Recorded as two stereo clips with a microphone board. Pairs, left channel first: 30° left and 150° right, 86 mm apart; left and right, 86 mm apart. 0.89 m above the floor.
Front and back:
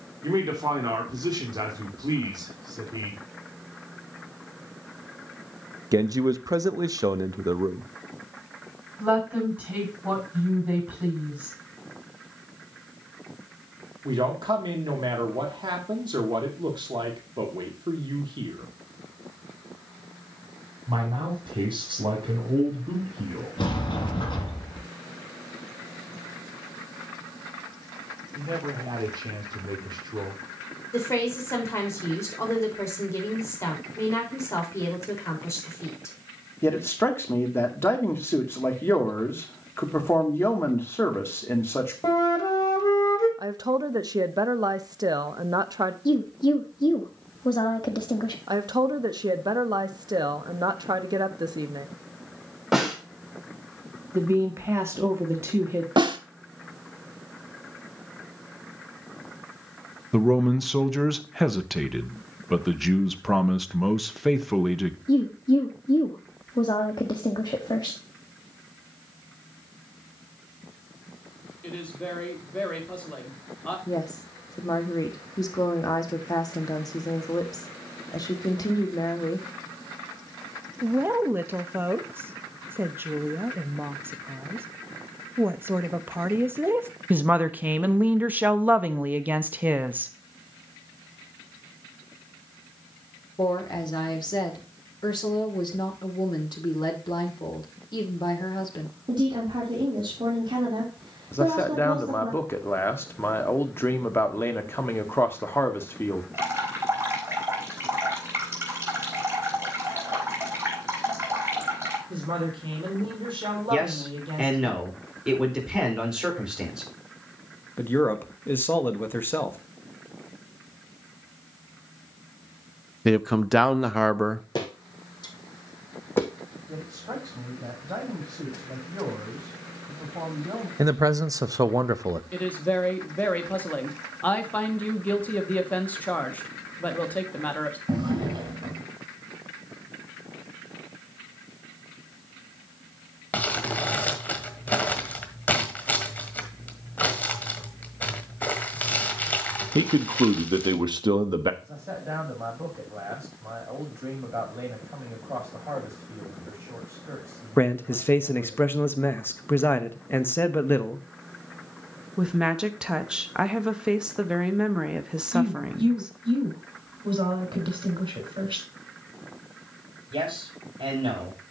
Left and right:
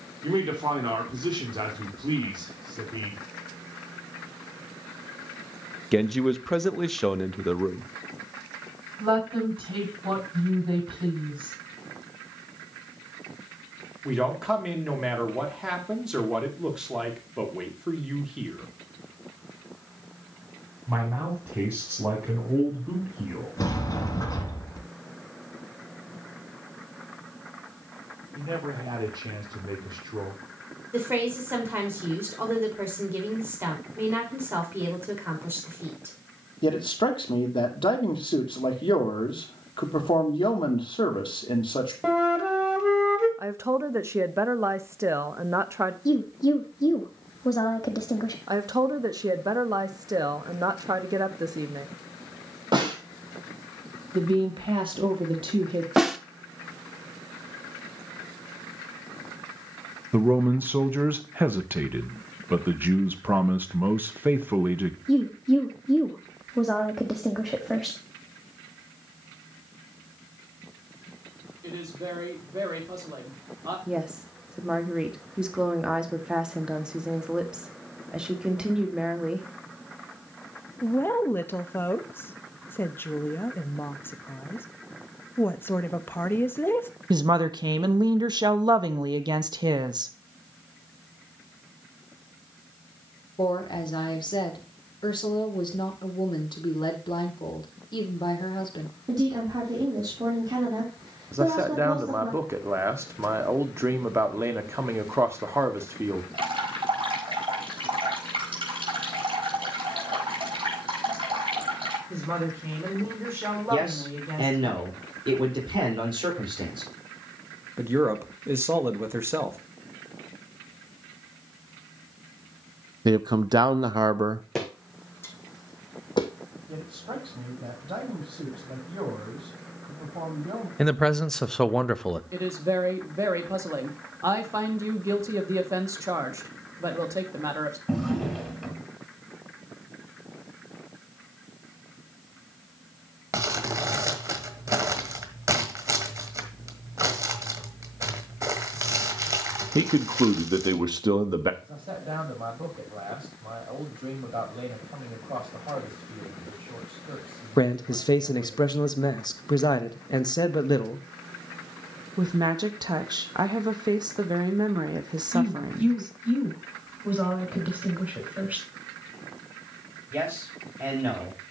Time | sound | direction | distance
0.2 | a man speaking | 115° right | 3.5 m
5.9 | a man speaking | 175° left | 0.6 m
9.0 | a woman speaking | 80° right | 6 m
14.1 | a man speaking | 175° right | 2 m
20.9 | a man speaking | 160° right | 4.5 m
23.6 | a sliding door | 45° left | 2.5 m
28.4 | a man speaking | 120° right | 3 m
30.9 | a woman speaking | 25° right | 4 m
36.6 | a man speaking | 90° left | 2 m
42.0 | a flute | 10° right | 2 m
43.4 | a woman speaking | 140° right | 0.7 m
46.0 | a woman speaking | 55° left | 2 m
48.5 | a woman speaking | 125° right | 1.0 m
52.7 | a snare drum | 65° right | 3 m
54.1 | a woman speaking | 95° right | 1.7 m
56.0 | a snare drum | 175° right | 0.9 m
60.1 | a man speaking | 65° right | 0.8 m
65.1 | a woman speaking | straight ahead | 1.3 m
71.6 | a woman speaking | 45° right | 4.5 m
73.9 | a woman speaking | 10° right | 1.5 m
80.8 | a woman speaking | 150° left | 0.9 m
87.1 | a woman speaking | 85° right | 0.9 m
93.4 | a woman speaking | 60° left | 2.5 m
99.1 | a woman speaking | 130° right | 3 m
101.3 | a man speaking | 30° right | 1.5 m
106.3 | dripping | 90° right | 6.5 m
112.1 | a woman speaking | 150° right | 3 m
113.7 | a man speaking | 70° right | 3.5 m
117.8 | a man speaking | 35° right | 1.1 m
123.0 | a man speaking | 65° right | 0.6 m
124.5 | footsteps | 5° left | 2 m
126.7 | a man speaking | 100° right | 6 m
130.8 | a man speaking | 170° left | 0.6 m
132.3 | a woman speaking | 40° right | 1.6 m
137.9 | a drawer | 175° right | 3 m
143.3 | crumpling | 40° right | 1.4 m
149.8 | a man speaking | 125° right | 0.9 m
151.6 | a man speaking | 95° right | 6.5 m
157.6 | a man speaking | 90° left | 0.9 m
162.2 | a woman speaking | 75° right | 1.0 m
165.3 | a woman speaking | 160° right | 4.5 m
170.1 | a man speaking | 150° right | 5.5 m